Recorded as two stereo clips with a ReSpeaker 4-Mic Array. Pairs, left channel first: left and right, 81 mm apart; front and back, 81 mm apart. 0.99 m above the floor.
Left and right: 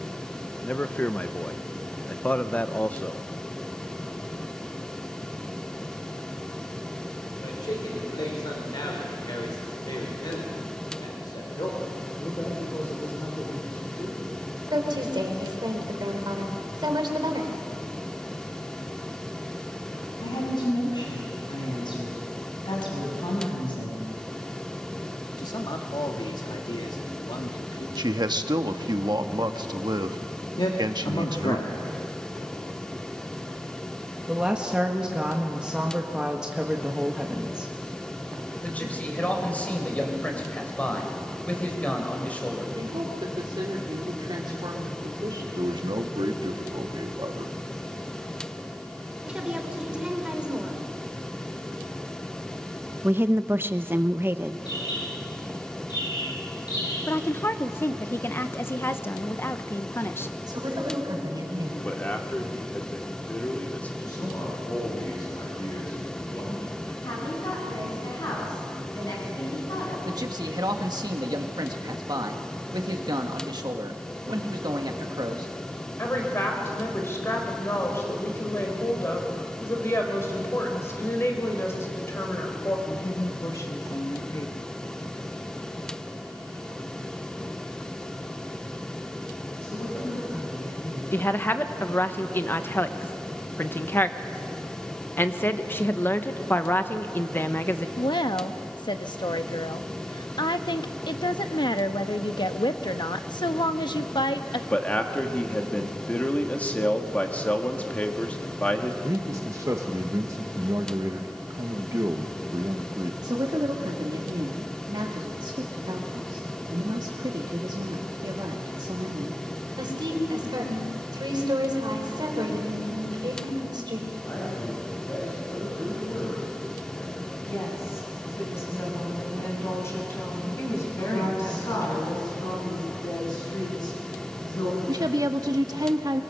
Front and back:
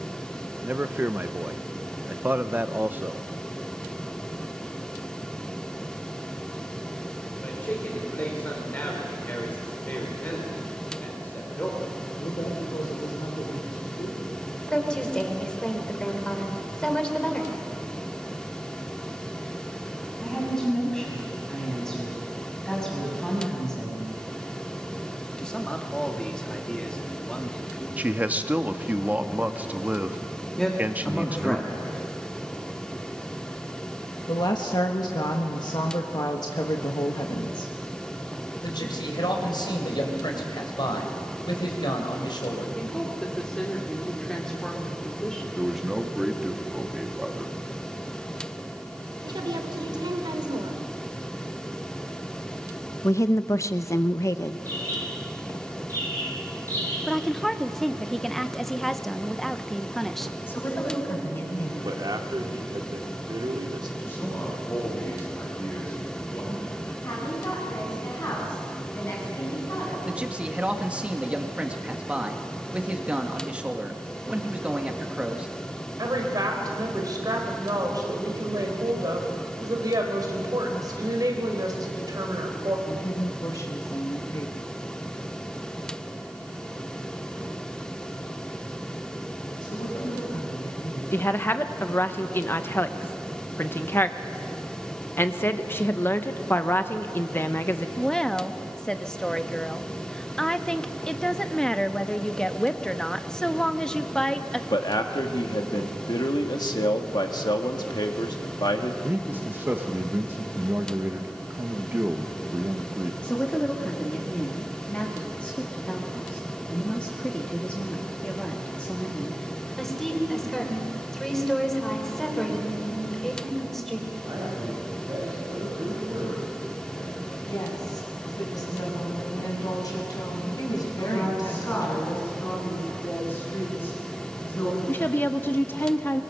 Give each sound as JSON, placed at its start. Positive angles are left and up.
{"t": 0.6, "sound": "a man speaking", "azimuth_deg": 140, "distance_m": 0.7}
{"t": 7.4, "sound": "a man speaking", "azimuth_deg": 65, "distance_m": 3.5}
{"t": 12.2, "sound": "a man speaking", "azimuth_deg": 25, "distance_m": 3.0}
{"t": 14.7, "sound": "a woman speaking", "azimuth_deg": -80, "distance_m": 3.0}
{"t": 20.2, "sound": "a woman speaking", "azimuth_deg": 80, "distance_m": 5.5}
{"t": 25.4, "sound": "a man speaking", "azimuth_deg": 80, "distance_m": 2.0}
{"t": 28.0, "sound": "a man speaking", "azimuth_deg": -110, "distance_m": 1.2}
{"t": 30.6, "sound": "a man speaking", "azimuth_deg": 80, "distance_m": 1.9}
{"t": 34.3, "sound": "a woman speaking", "azimuth_deg": -15, "distance_m": 1.4}
{"t": 38.6, "sound": "a man speaking", "azimuth_deg": 20, "distance_m": 4.0}
{"t": 42.8, "sound": "a woman speaking", "azimuth_deg": -80, "distance_m": 2.5}
{"t": 45.5, "sound": "a man speaking", "azimuth_deg": -95, "distance_m": 1.6}
{"t": 49.2, "sound": "a woman speaking", "azimuth_deg": -165, "distance_m": 3.0}
{"t": 53.0, "sound": "a woman speaking", "azimuth_deg": -35, "distance_m": 0.7}
{"t": 54.6, "sound": "a bird", "azimuth_deg": 60, "distance_m": 8.5}
{"t": 57.1, "sound": "a woman speaking", "azimuth_deg": 85, "distance_m": 0.8}
{"t": 60.5, "sound": "a woman speaking", "azimuth_deg": -60, "distance_m": 6.5}
{"t": 61.8, "sound": "a man speaking", "azimuth_deg": 160, "distance_m": 2.0}
{"t": 64.0, "sound": "a man speaking", "azimuth_deg": 60, "distance_m": 10.0}
{"t": 67.0, "sound": "a woman speaking", "azimuth_deg": 55, "distance_m": 9.0}
{"t": 70.0, "sound": "a man speaking", "azimuth_deg": -105, "distance_m": 1.6}
{"t": 76.0, "sound": "a woman speaking", "azimuth_deg": 145, "distance_m": 4.0}
{"t": 82.9, "sound": "a woman speaking", "azimuth_deg": 45, "distance_m": 1.5}
{"t": 89.6, "sound": "a woman speaking", "azimuth_deg": 35, "distance_m": 7.0}
{"t": 91.1, "sound": "a woman speaking", "azimuth_deg": 45, "distance_m": 1.0}
{"t": 98.0, "sound": "a woman speaking", "azimuth_deg": 80, "distance_m": 0.9}
{"t": 104.7, "sound": "a man speaking", "azimuth_deg": 20, "distance_m": 1.8}
{"t": 109.0, "sound": "a man speaking", "azimuth_deg": -125, "distance_m": 1.2}
{"t": 113.2, "sound": "a woman speaking", "azimuth_deg": -75, "distance_m": 1.9}
{"t": 119.8, "sound": "a woman speaking", "azimuth_deg": -85, "distance_m": 4.0}
{"t": 124.2, "sound": "a man speaking", "azimuth_deg": 140, "distance_m": 7.0}
{"t": 127.5, "sound": "a woman speaking", "azimuth_deg": 35, "distance_m": 6.5}
{"t": 131.0, "sound": "a woman speaking", "azimuth_deg": 65, "distance_m": 9.5}
{"t": 134.9, "sound": "a woman speaking", "azimuth_deg": -60, "distance_m": 1.7}